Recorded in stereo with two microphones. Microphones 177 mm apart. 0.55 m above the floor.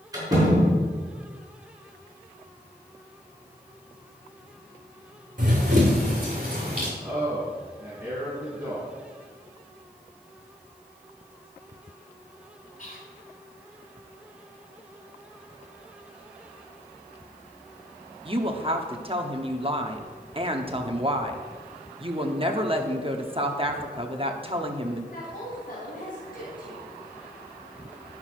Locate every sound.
0.1 s a door slam: 20° right (ahead or behind), 5 m
5.4 s running footsteps: 45° right (ahead or behind), 2.5 m; by 6.9 s 35° right (ahead or behind), 3.5 m
7.0 s a man speaking: 10° right (ahead or behind), 4.5 m
12.8 s whispering: 50° left (ahead or behind), 2.5 m
18.2 s a woman speaking: 30° right (ahead or behind), 1.0 m
25.1 s a woman speaking: 50° left (ahead or behind), 4 m